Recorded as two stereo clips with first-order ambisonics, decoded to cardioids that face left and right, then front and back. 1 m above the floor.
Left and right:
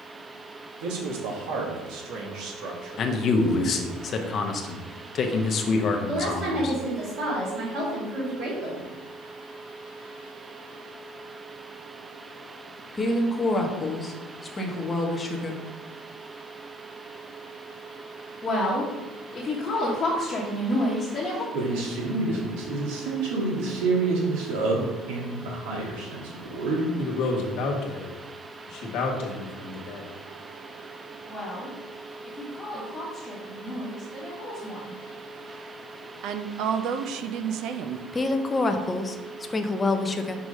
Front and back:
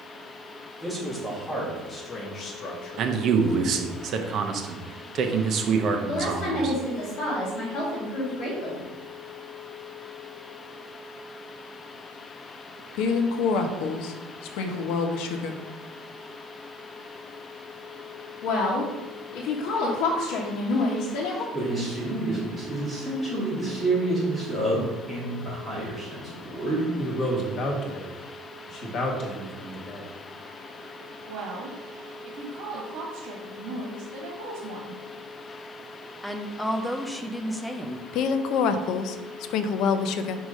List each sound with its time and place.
0.8 s a man speaking: 90° right, 1.9 m; by 3.0 s 40° right, 1.4 m
3.0 s a man speaking: 135° left, 0.8 m
6.1 s a woman speaking: 55° right, 3.5 m
12.9 s a woman speaking: 15° left, 1.0 m
18.4 s a woman speaking: 20° left, 1.1 m
21.5 s a man speaking: 95° right, 2.5 m
27.0 s a man speaking: 50° left, 1.4 m
31.3 s a woman speaking: 165° left, 1.7 m
36.2 s a woman speaking: 85° right, 0.5 m
38.1 s a woman speaking: 20° left, 0.5 m